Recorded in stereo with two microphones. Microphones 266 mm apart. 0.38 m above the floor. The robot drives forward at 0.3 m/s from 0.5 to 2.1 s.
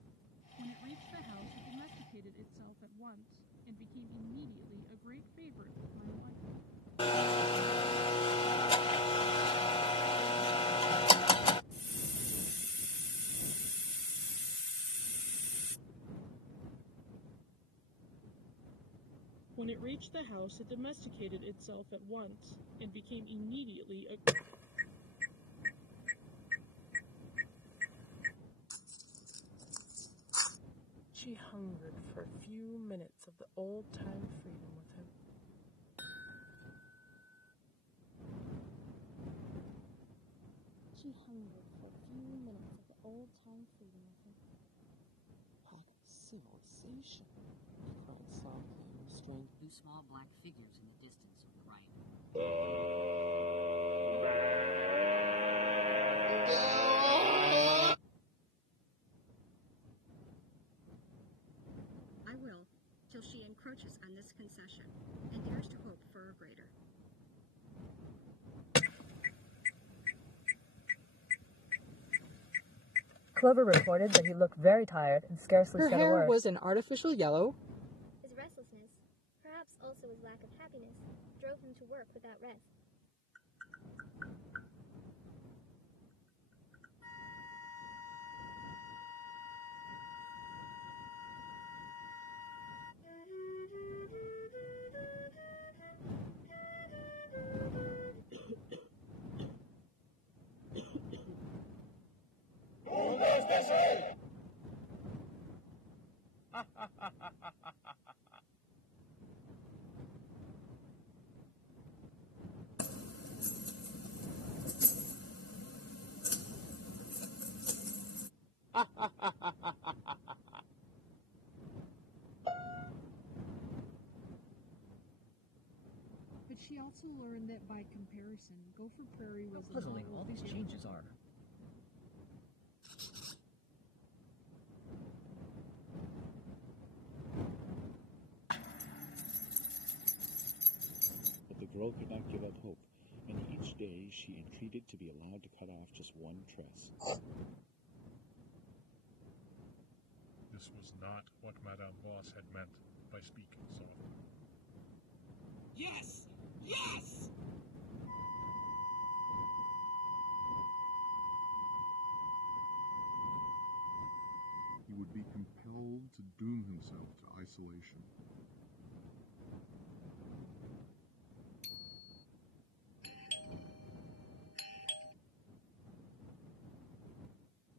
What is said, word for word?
When it reached the house, it domesticated itself at once, and became immediately a great favorite with my wife. When it reached the house, it domesticated itself at once, and became immediately a... She hungered for a few minutes of the old-time freedom with him. She hungered for a few minutes of the old-time freedom with him. What civilization, he cried softly and restrained. Two small black figures in the distance on the right. I will, till she encroaches on this concession, and dares to hope for a greater. Clover reported that he looked very tired and scarcely said a word. Her hair was an artificial yellow. His restlessness, perhaps also his lack of happiness, drove him to work without rest. But she also learned that by comparison, Gopher Prairie was How puzzling all these changes are. But the girl could not give up hope, and each day she entreated to be allowed to cut off just one tress. This was not what Madame Voss had meant by speaking softly. Yes! Yes! He would be compelled to doom himself to isolation.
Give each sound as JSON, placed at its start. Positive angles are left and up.
{"t": 0.6, "sound": "a woman speaking", "side_deg": -45}
{"t": 7.0, "sound": "a blender", "side_deg": 20}
{"t": 11.7, "sound": "a hiss", "side_deg": 55}
{"t": 19.6, "sound": "a woman speaking", "side_deg": -45}
{"t": 24.3, "sound": "an alarm", "side_deg": -10}
{"t": 28.7, "sound": "tearing paper", "side_deg": 15}
{"t": 31.1, "sound": "a woman speaking", "side_deg": 5}
{"t": 36.0, "sound": "a chime", "side_deg": -5}
{"t": 41.0, "sound": "a woman speaking", "side_deg": -20}
{"t": 45.6, "sound": "a woman speaking", "side_deg": -25}
{"t": 49.6, "sound": "a man speaking", "side_deg": 70}
{"t": 52.4, "sound": "a scream", "side_deg": -25}
{"t": 62.3, "sound": "a woman speaking", "side_deg": -50}
{"t": 68.8, "sound": "an alarm", "side_deg": 50}
{"t": 73.4, "sound": "a woman speaking", "side_deg": -10}
{"t": 75.8, "sound": "a woman speaking", "side_deg": -20}
{"t": 78.2, "sound": "a woman speaking", "side_deg": -45}
{"t": 83.3, "sound": "tapping", "side_deg": -60}
{"t": 87.0, "sound": "a flute", "side_deg": 65}
{"t": 93.0, "sound": "a flute", "side_deg": 30}
{"t": 98.3, "sound": "a cough", "side_deg": -55}
{"t": 102.9, "sound": "a shout", "side_deg": 30}
{"t": 106.5, "sound": "laughter", "side_deg": 5}
{"t": 112.8, "sound": "keys jangling", "side_deg": 65}
{"t": 118.7, "sound": "laughter", "side_deg": -15}
{"t": 122.5, "sound": "a piano", "side_deg": -20}
{"t": 126.5, "sound": "a woman speaking", "side_deg": 35}
{"t": 129.5, "sound": "a man speaking", "side_deg": 50}
{"t": 132.8, "sound": "a squeak", "side_deg": 80}
{"t": 138.5, "sound": "a zipper", "side_deg": 45}
{"t": 141.5, "sound": "a man speaking", "side_deg": -30}
{"t": 147.0, "sound": "writing", "side_deg": 15}
{"t": 150.5, "sound": "a man speaking", "side_deg": 55}
{"t": 155.8, "sound": "a shout", "side_deg": 80}
{"t": 158.1, "sound": "a flute", "side_deg": 25}
{"t": 164.9, "sound": "a man speaking", "side_deg": -50}
{"t": 171.6, "sound": "a bicycle bell", "side_deg": -25}
{"t": 173.0, "sound": "a doorbell", "side_deg": 65}